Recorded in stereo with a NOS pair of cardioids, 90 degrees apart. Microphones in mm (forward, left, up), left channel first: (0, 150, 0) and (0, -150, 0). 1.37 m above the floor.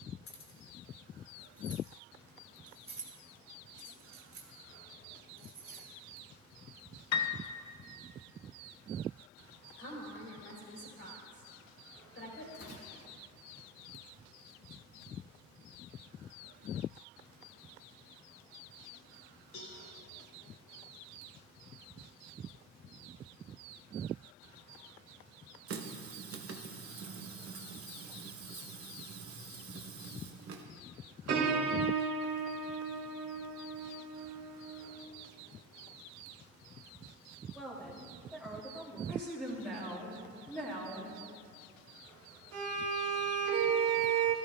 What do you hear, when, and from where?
0.3 s keys jangling: 45° left, 1.3 m; by 5.8 s 60° right, 2 m
7.1 s a piano: 60° left, 0.7 m
9.8 s a woman speaking: 45° left, 3.5 m
12.5 s tearing paper: 65° left, 4 m
19.5 s a cowbell: 70° left, 3.5 m
25.7 s a running tap: 55° right, 1.0 m
31.3 s a piano: 65° right, 2.5 m
37.5 s a woman speaking: 5° right, 3 m
39.1 s a woman speaking: 5° right, 3 m
42.5 s a violin: 55° right, 1.4 m